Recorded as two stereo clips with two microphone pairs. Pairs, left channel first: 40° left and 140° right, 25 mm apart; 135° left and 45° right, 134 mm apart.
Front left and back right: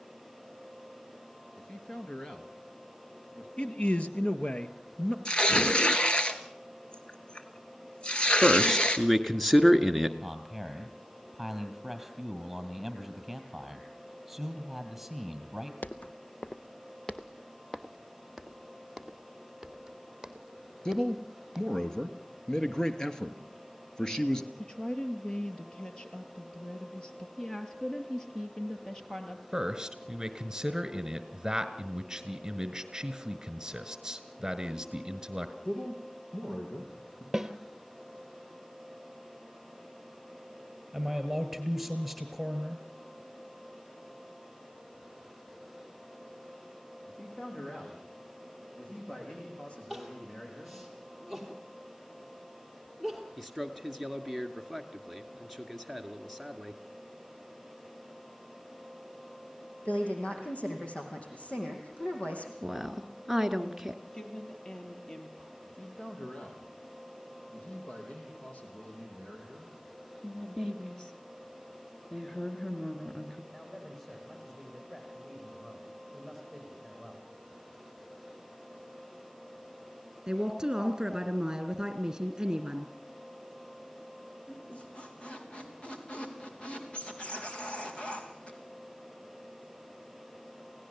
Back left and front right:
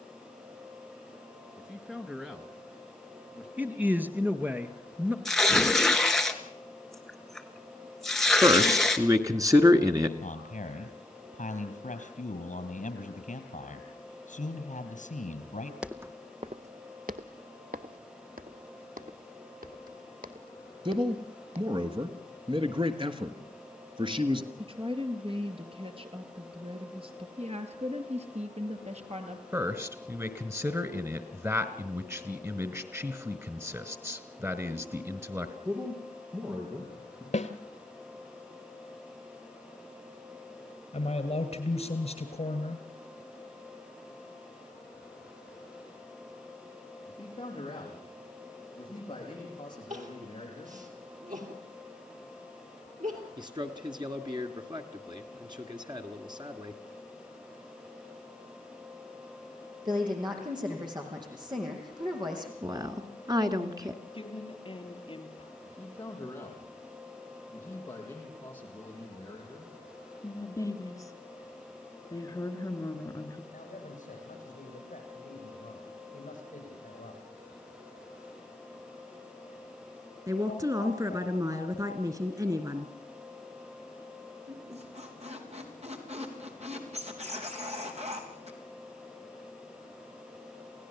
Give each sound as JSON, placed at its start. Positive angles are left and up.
{"t": 1.6, "sound": "a man speaking", "azimuth_deg": 40, "distance_m": 1.7}
{"t": 3.6, "sound": "a man speaking", "azimuth_deg": 30, "distance_m": 1.6}
{"t": 5.2, "sound": "tearing paper", "azimuth_deg": 50, "distance_m": 1.4}
{"t": 8.4, "sound": "a man speaking", "azimuth_deg": -35, "distance_m": 1.2}
{"t": 10.2, "sound": "a man speaking", "azimuth_deg": 130, "distance_m": 2.5}
{"t": 15.8, "sound": "footsteps", "azimuth_deg": 40, "distance_m": 0.5}
{"t": 20.9, "sound": "a man speaking", "azimuth_deg": -10, "distance_m": 1.5}
{"t": 24.6, "sound": "a woman speaking", "azimuth_deg": -5, "distance_m": 2.0}
{"t": 27.4, "sound": "a woman speaking", "azimuth_deg": -20, "distance_m": 2.0}
{"t": 29.5, "sound": "a man speaking", "azimuth_deg": -95, "distance_m": 1.5}
{"t": 35.6, "sound": "a man speaking", "azimuth_deg": 25, "distance_m": 4.5}
{"t": 37.3, "sound": "a snare drum", "azimuth_deg": 145, "distance_m": 1.3}
{"t": 40.9, "sound": "a man speaking", "azimuth_deg": 140, "distance_m": 1.8}
{"t": 47.1, "sound": "a man speaking", "azimuth_deg": 80, "distance_m": 7.0}
{"t": 49.9, "sound": "crying", "azimuth_deg": -40, "distance_m": 3.0}
{"t": 53.4, "sound": "a man speaking", "azimuth_deg": -35, "distance_m": 1.5}
{"t": 59.9, "sound": "a woman speaking", "azimuth_deg": 15, "distance_m": 4.5}
{"t": 62.6, "sound": "a woman speaking", "azimuth_deg": -55, "distance_m": 1.2}
{"t": 64.0, "sound": "a woman speaking", "azimuth_deg": 95, "distance_m": 2.5}
{"t": 65.7, "sound": "a man speaking", "azimuth_deg": 65, "distance_m": 4.5}
{"t": 70.2, "sound": "a woman speaking", "azimuth_deg": 90, "distance_m": 1.9}
{"t": 73.5, "sound": "a man speaking", "azimuth_deg": 110, "distance_m": 7.0}
{"t": 80.3, "sound": "a woman speaking", "azimuth_deg": -90, "distance_m": 2.0}
{"t": 84.5, "sound": "a squeak", "azimuth_deg": 0, "distance_m": 3.5}